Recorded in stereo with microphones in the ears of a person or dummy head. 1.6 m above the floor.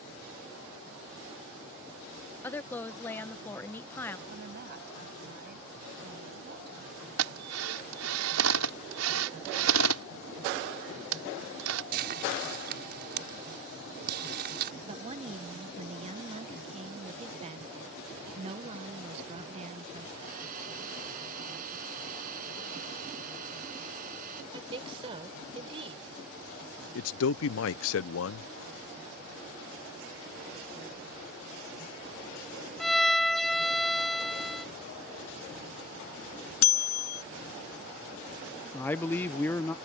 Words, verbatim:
Other clothes lay on the floor in neat piles on their mats outside on the rooftop. But one evening, when the young monk came with his basket, no line was rubbed in to I think so, indeed. It's Dopey Mike, said one. I believe we are not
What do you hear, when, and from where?
2.4 s a woman speaking: 15° left (ahead or behind)
4.3 s a woman speaking: 60° right (ahead or behind)
7.2 s a drill: 80° right
11.9 s frying: 55° right (ahead or behind)
14.8 s a woman speaking: 35° right (ahead or behind)
20.2 s a hair dryer: 45° right (ahead or behind)
24.5 s a woman speaking: 30° right (ahead or behind)
26.9 s a man speaking: 75° left (ahead or behind)
32.8 s a violin: 5° right (ahead or behind)
36.6 s a bell: 80° left
38.7 s a man speaking: 10° left (ahead or behind)